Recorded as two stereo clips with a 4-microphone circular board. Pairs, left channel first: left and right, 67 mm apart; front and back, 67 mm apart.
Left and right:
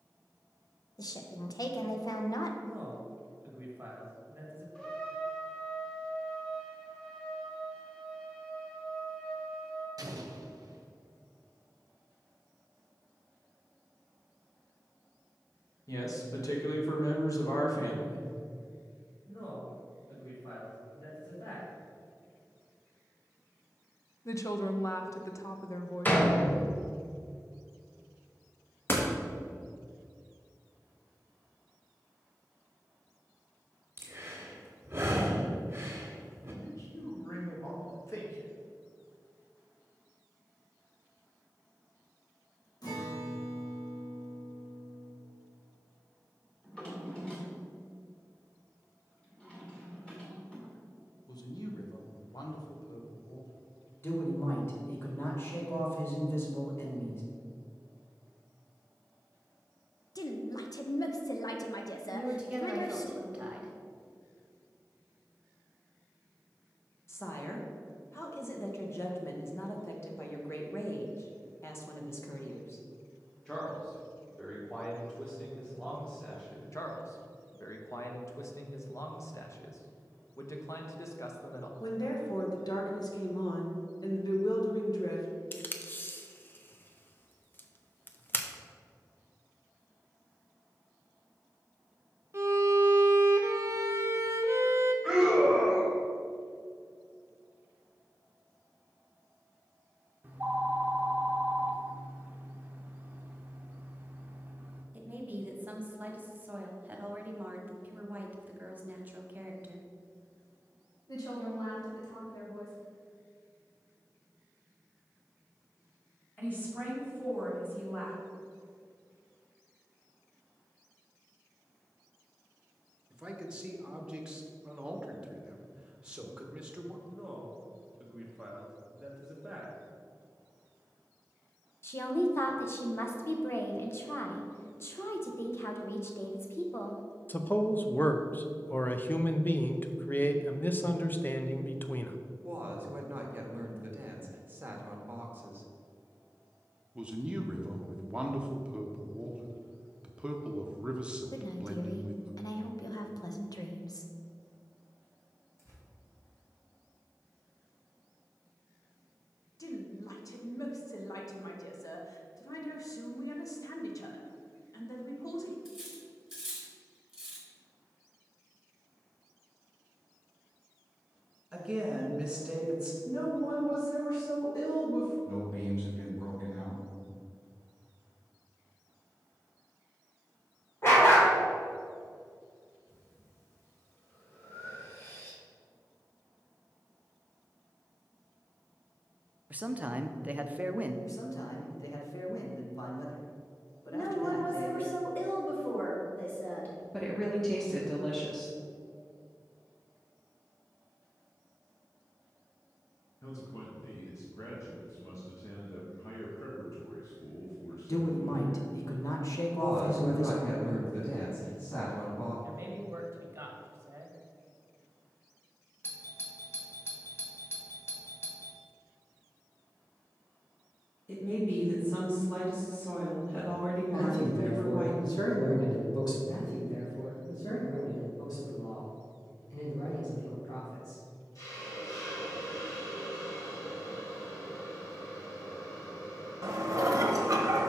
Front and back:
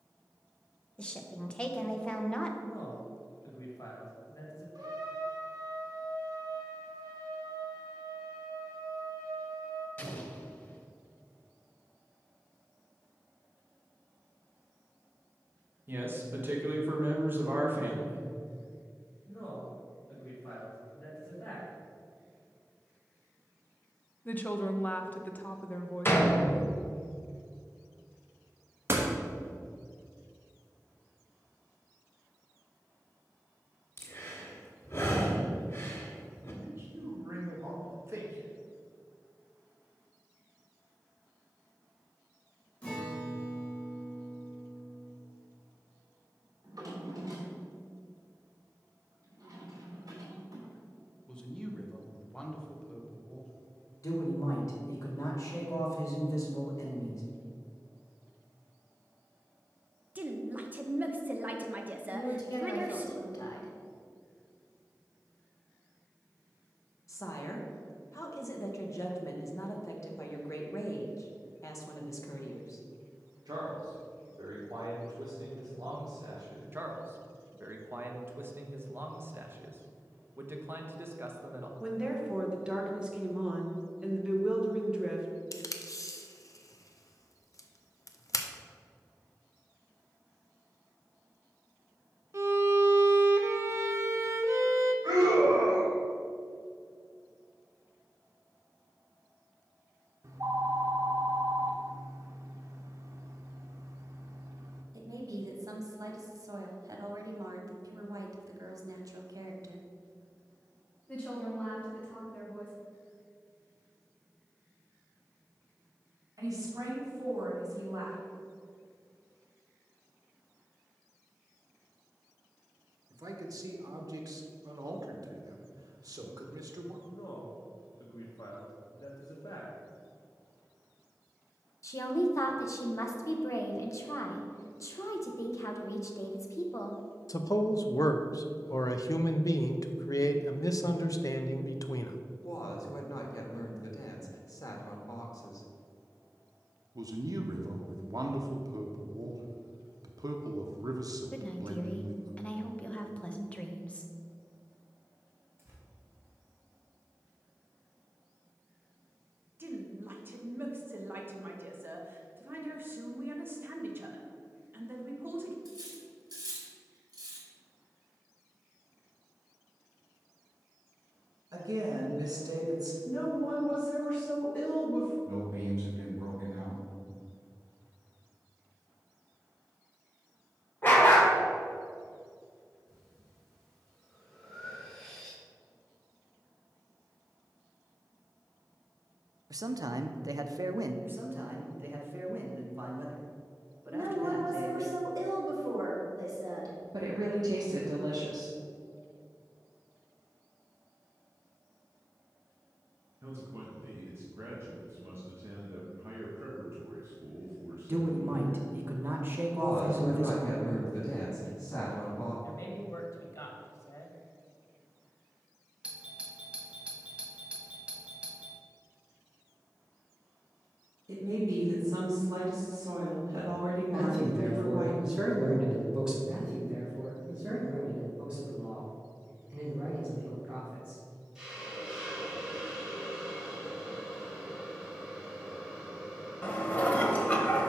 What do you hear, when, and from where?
1.0 s a woman speaking: 75° left, 0.8 m
2.6 s a man speaking: 35° right, 1.5 m
4.8 s a trumpet: 165° left, 1.0 m
10.0 s an explosion: 65° right, 0.8 m
15.9 s a man speaking: 120° left, 1.3 m
19.3 s a man speaking: 70° left, 2.5 m
24.2 s a woman speaking: 60° left, 0.6 m
26.1 s a door slam: 35° left, 0.8 m
28.9 s a door slam: 135° left, 1.2 m
34.0 s breathing: 40° right, 1.6 m
36.6 s a man speaking: 130° left, 1.9 m
42.8 s a guitar: 70° left, 2 m
46.6 s a drawer: 165° left, 2 m
51.3 s a man speaking: 75° left, 1.1 m
54.0 s a man speaking: 35° left, 1.7 m
60.1 s a woman speaking: 115° left, 0.6 m
62.1 s a woman speaking: 20° right, 1.5 m
67.1 s a woman speaking: 40° left, 1.1 m
73.5 s a man speaking: 170° left, 1.5 m
76.7 s a man speaking: 125° left, 0.9 m
81.8 s a woman speaking: 100° left, 1.1 m
85.5 s tape being pulled: 30° left, 0.5 m
92.3 s a violin: 140° right, 0.7 m
95.0 s a scream: straight behind, 1.7 m
100.2 s a phone ringing: 150° right, 0.7 m
104.9 s a woman speaking: 155° right, 1.1 m
111.1 s a woman speaking: 65° left, 1.6 m
116.4 s a woman speaking: 155° left, 2.5 m
123.1 s a man speaking: 165° right, 0.9 m
127.1 s a man speaking: 10° right, 0.9 m
131.8 s a woman speaking: 40° left, 0.9 m
137.3 s a man speaking: 30° left, 0.5 m
142.4 s a woman speaking: 30° right, 1.1 m
146.9 s a man speaking: 165° right, 0.6 m
151.3 s a woman speaking: 70° left, 0.8 m
155.6 s tearing paper: 130° left, 2.5 m
159.6 s a woman speaking: 120° left, 1.1 m
165.7 s cutlery clinking: straight behind, 2.5 m
171.5 s a woman speaking: 175° right, 2 m
173.1 s a woman speaking: 65° left, 2 m
175.2 s a man speaking: 125° left, 1.6 m
180.8 s a dog barking: 50° left, 1.7 m
182.9 s breathing: 75° left, 1.2 m
189.5 s a man speaking: 160° right, 0.5 m
191.1 s a man speaking: 125° left, 1.2 m
193.9 s a woman speaking: 155° left, 2 m
196.9 s a woman speaking: 175° left, 0.8 m
203.2 s a man speaking: 130° left, 1.0 m
207.9 s a man speaking: 125° left, 0.8 m
209.5 s a woman speaking: 40° left, 2.5 m
212.4 s a man speaking: 40° right, 1.2 m
215.8 s a doorbell: 115° left, 0.9 m
221.1 s a woman speaking: 145° left, 2 m
223.9 s a man speaking: 100° left, 2.5 m
226.2 s a man speaking: 110° left, 1.7 m
231.3 s a hiss: 100° left, 1.9 m
236.4 s dishes clattering: 60° right, 1.0 m